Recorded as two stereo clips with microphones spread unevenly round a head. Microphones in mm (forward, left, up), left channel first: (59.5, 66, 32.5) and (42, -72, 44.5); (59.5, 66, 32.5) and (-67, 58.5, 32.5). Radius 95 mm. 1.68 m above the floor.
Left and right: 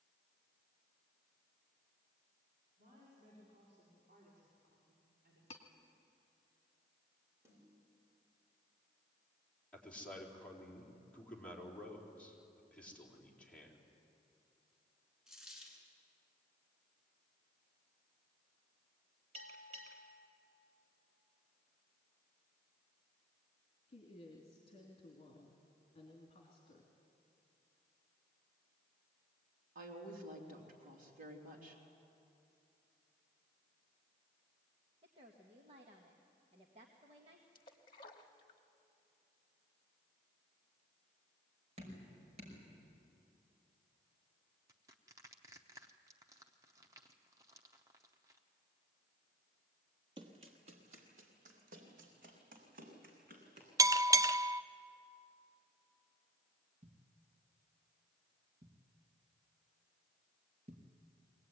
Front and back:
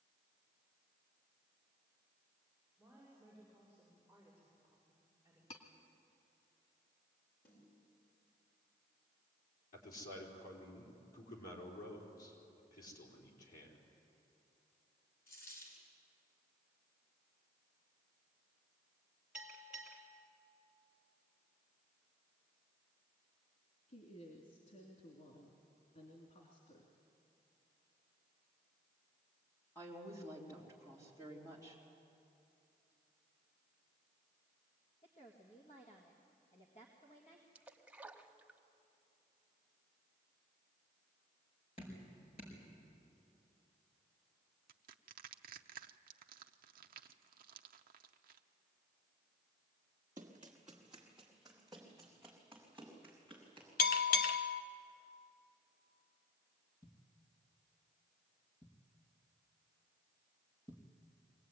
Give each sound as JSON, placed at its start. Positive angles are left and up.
{"t": 2.8, "sound": "a woman speaking", "azimuth_deg": -60, "distance_m": 7.0}
{"t": 5.5, "sound": "cutlery clinking", "azimuth_deg": 35, "distance_m": 2.0}
{"t": 7.5, "sound": "a snare drum", "azimuth_deg": -25, "distance_m": 7.0}
{"t": 9.7, "sound": "a man speaking", "azimuth_deg": 0, "distance_m": 4.5}
{"t": 15.3, "sound": "a dropped coin", "azimuth_deg": -10, "distance_m": 5.5}
{"t": 19.3, "sound": "a bell", "azimuth_deg": -95, "distance_m": 1.8}
{"t": 23.9, "sound": "a woman speaking", "azimuth_deg": 30, "distance_m": 3.0}
{"t": 29.8, "sound": "a woman speaking", "azimuth_deg": -70, "distance_m": 3.5}
{"t": 35.0, "sound": "a woman speaking", "azimuth_deg": -55, "distance_m": 1.8}
{"t": 37.5, "sound": "a splash", "azimuth_deg": 115, "distance_m": 1.2}
{"t": 41.8, "sound": "dripping", "azimuth_deg": -55, "distance_m": 5.5}
{"t": 44.7, "sound": "crushing", "azimuth_deg": -170, "distance_m": 0.7}
{"t": 50.2, "sound": "running footsteps", "azimuth_deg": -105, "distance_m": 2.0}
{"t": 53.8, "sound": "a bell", "azimuth_deg": -30, "distance_m": 0.6}
{"t": 56.8, "sound": "a thud", "azimuth_deg": -65, "distance_m": 3.5}